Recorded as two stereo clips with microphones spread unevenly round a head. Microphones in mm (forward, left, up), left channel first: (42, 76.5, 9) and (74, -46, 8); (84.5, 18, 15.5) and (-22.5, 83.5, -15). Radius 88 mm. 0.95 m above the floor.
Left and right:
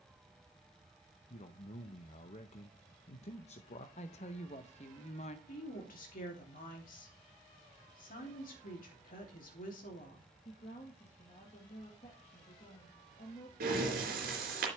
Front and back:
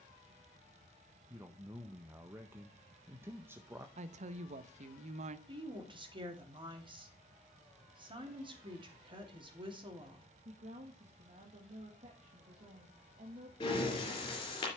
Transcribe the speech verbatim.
You don't know me, I reckon. And don't surprise. I tell you what, Few, you might. You want to scare the mice. Simon Screecher cut his whistle off. He glanced at the lad on no affection of his own, and no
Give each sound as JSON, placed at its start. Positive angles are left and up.
{"t": 1.3, "sound": "a man speaking", "azimuth_deg": 90, "distance_m": 0.7}
{"t": 4.0, "sound": "a woman speaking", "azimuth_deg": 150, "distance_m": 0.6}
{"t": 5.5, "sound": "a woman speaking", "azimuth_deg": 105, "distance_m": 2.5}
{"t": 10.4, "sound": "a woman speaking", "azimuth_deg": 150, "distance_m": 1.4}
{"t": 13.6, "sound": "breathing", "azimuth_deg": -90, "distance_m": 3.5}